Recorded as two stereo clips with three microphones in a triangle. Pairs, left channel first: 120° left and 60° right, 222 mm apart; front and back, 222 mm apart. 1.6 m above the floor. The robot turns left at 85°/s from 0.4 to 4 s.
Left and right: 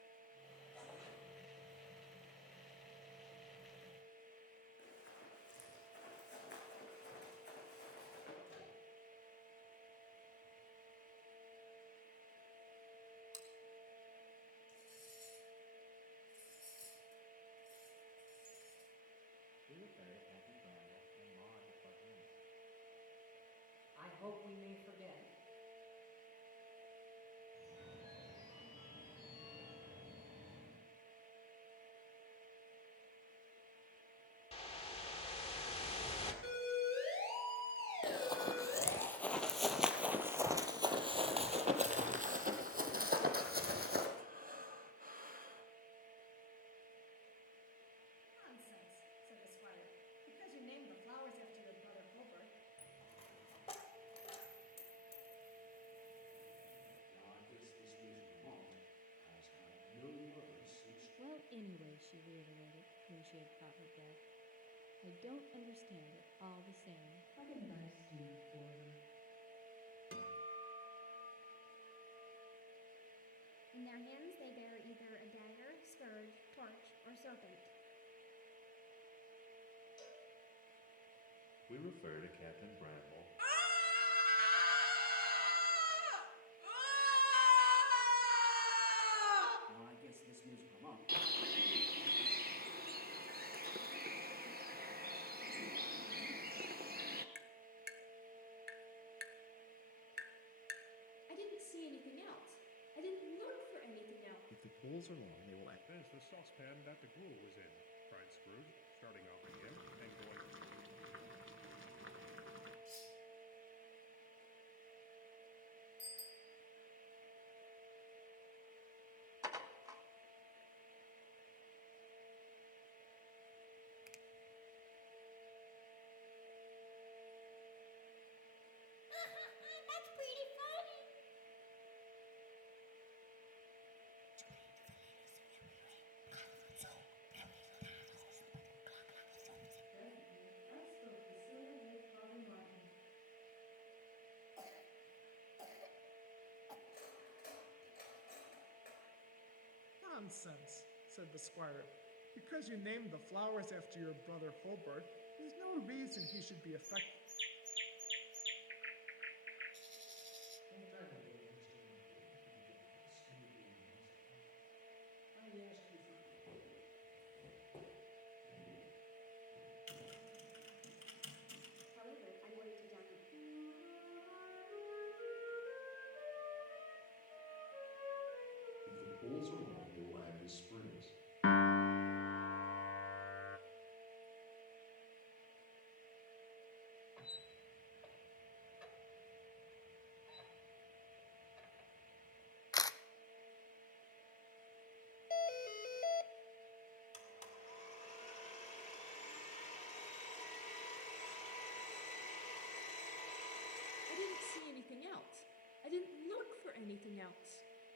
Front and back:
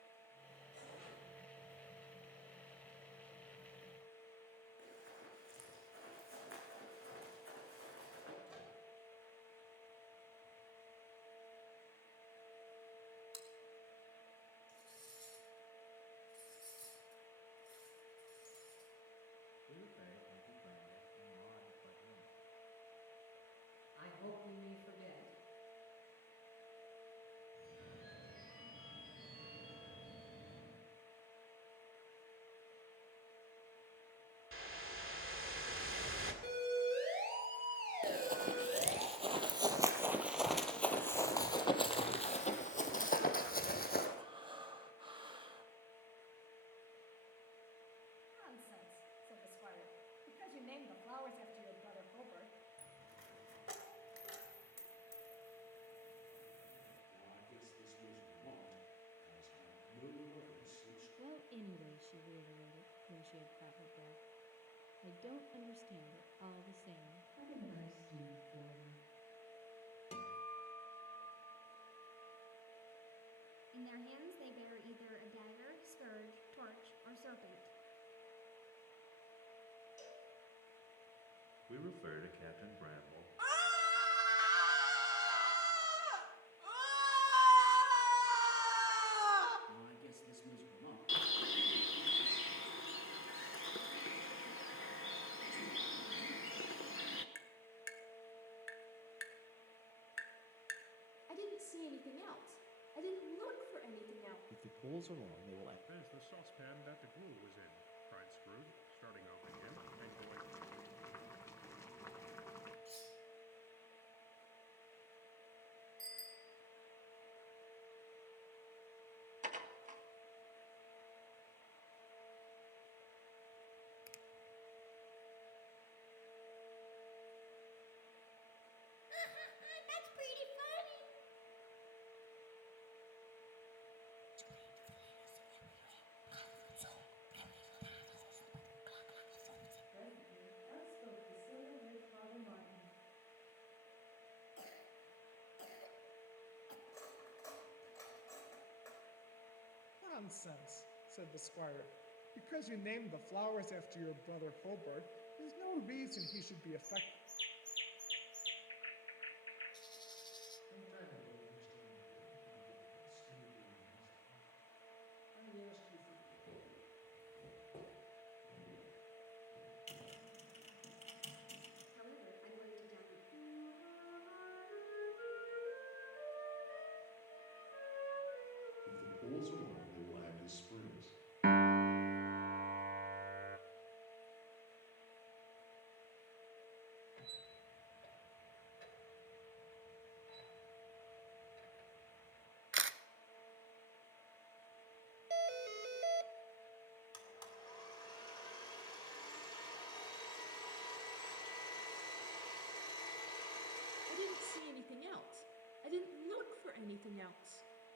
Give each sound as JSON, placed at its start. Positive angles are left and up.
{"t": 0.7, "sound": "tearing paper", "azimuth_deg": 40, "distance_m": 7.0}
{"t": 4.8, "sound": "running footsteps", "azimuth_deg": 150, "distance_m": 6.5}
{"t": 8.5, "sound": "a microwave", "azimuth_deg": 95, "distance_m": 7.0}
{"t": 13.3, "sound": "chewing", "azimuth_deg": -115, "distance_m": 1.9}
{"t": 14.7, "sound": "cutlery clinking", "azimuth_deg": 70, "distance_m": 4.5}
{"t": 19.7, "sound": "a man speaking", "azimuth_deg": 0, "distance_m": 1.9}
{"t": 23.9, "sound": "a man speaking", "azimuth_deg": 25, "distance_m": 8.0}
{"t": 27.5, "sound": "a phone ringing", "azimuth_deg": 15, "distance_m": 8.5}
{"t": 34.5, "sound": "a whoosh", "azimuth_deg": 180, "distance_m": 2.0}
{"t": 36.4, "sound": "a siren", "azimuth_deg": 135, "distance_m": 3.5}
{"t": 38.0, "sound": "running footsteps", "azimuth_deg": 180, "distance_m": 2.0}
{"t": 44.2, "sound": "breathing", "azimuth_deg": -110, "distance_m": 1.1}
{"t": 48.4, "sound": "a woman speaking", "azimuth_deg": 100, "distance_m": 3.5}
{"t": 52.8, "sound": "a dropped coin", "azimuth_deg": 180, "distance_m": 2.5}
{"t": 57.1, "sound": "a man speaking", "azimuth_deg": 55, "distance_m": 5.0}
{"t": 61.2, "sound": "a woman speaking", "azimuth_deg": -120, "distance_m": 0.9}
{"t": 67.4, "sound": "a woman speaking", "azimuth_deg": -170, "distance_m": 6.0}
{"t": 70.1, "sound": "a guitar", "azimuth_deg": -55, "distance_m": 2.0}
{"t": 73.7, "sound": "a woman speaking", "azimuth_deg": 160, "distance_m": 1.5}
{"t": 80.0, "sound": "a cowbell", "azimuth_deg": 50, "distance_m": 3.5}
{"t": 81.7, "sound": "a man speaking", "azimuth_deg": 175, "distance_m": 2.0}
{"t": 83.4, "sound": "a scream", "azimuth_deg": -105, "distance_m": 2.5}
{"t": 89.7, "sound": "a man speaking", "azimuth_deg": 20, "distance_m": 3.0}
{"t": 91.1, "sound": "a bird", "azimuth_deg": -15, "distance_m": 1.1}
{"t": 97.3, "sound": "tapping", "azimuth_deg": -20, "distance_m": 1.2}
{"t": 101.3, "sound": "a woman speaking", "azimuth_deg": 75, "distance_m": 3.0}
{"t": 104.5, "sound": "a man speaking", "azimuth_deg": 120, "distance_m": 0.9}
{"t": 105.9, "sound": "a man speaking", "azimuth_deg": 165, "distance_m": 1.0}
{"t": 109.4, "sound": "boiling", "azimuth_deg": -75, "distance_m": 1.1}
{"t": 112.8, "sound": "cutlery clinking", "azimuth_deg": 115, "distance_m": 8.0}
{"t": 116.0, "sound": "a bicycle bell", "azimuth_deg": 0, "distance_m": 2.5}
{"t": 119.4, "sound": "dishes clattering", "azimuth_deg": -130, "distance_m": 1.2}
{"t": 124.1, "sound": "a finger snap", "azimuth_deg": 30, "distance_m": 0.5}
{"t": 129.1, "sound": "laughter", "azimuth_deg": 55, "distance_m": 2.0}
{"t": 134.4, "sound": "whispering", "azimuth_deg": -115, "distance_m": 1.3}
{"t": 139.9, "sound": "a woman speaking", "azimuth_deg": 100, "distance_m": 9.5}
{"t": 144.6, "sound": "a cough", "azimuth_deg": 15, "distance_m": 2.0}
{"t": 146.9, "sound": "cutlery clinking", "azimuth_deg": 75, "distance_m": 4.5}
{"t": 150.0, "sound": "a woman speaking", "azimuth_deg": -45, "distance_m": 0.9}
{"t": 156.1, "sound": "a bird", "azimuth_deg": -65, "distance_m": 0.7}
{"t": 160.7, "sound": "a man speaking", "azimuth_deg": -20, "distance_m": 4.0}
{"t": 166.2, "sound": "footsteps", "azimuth_deg": 40, "distance_m": 8.5}
{"t": 169.9, "sound": "typing on a keyboard", "azimuth_deg": -60, "distance_m": 3.5}
{"t": 171.9, "sound": "a woman speaking", "azimuth_deg": 15, "distance_m": 5.0}
{"t": 173.3, "sound": "a flute", "azimuth_deg": 15, "distance_m": 7.0}
{"t": 178.9, "sound": "a man speaking", "azimuth_deg": 55, "distance_m": 4.5}
{"t": 181.4, "sound": "a piano", "azimuth_deg": 130, "distance_m": 0.7}
{"t": 187.2, "sound": "a squeak", "azimuth_deg": 25, "distance_m": 2.5}
{"t": 192.7, "sound": "a camera shutter", "azimuth_deg": -165, "distance_m": 0.5}
{"t": 195.3, "sound": "a doorbell", "azimuth_deg": 160, "distance_m": 0.6}
{"t": 197.1, "sound": "a blender", "azimuth_deg": 70, "distance_m": 2.5}
{"t": 204.1, "sound": "a woman speaking", "azimuth_deg": 155, "distance_m": 1.2}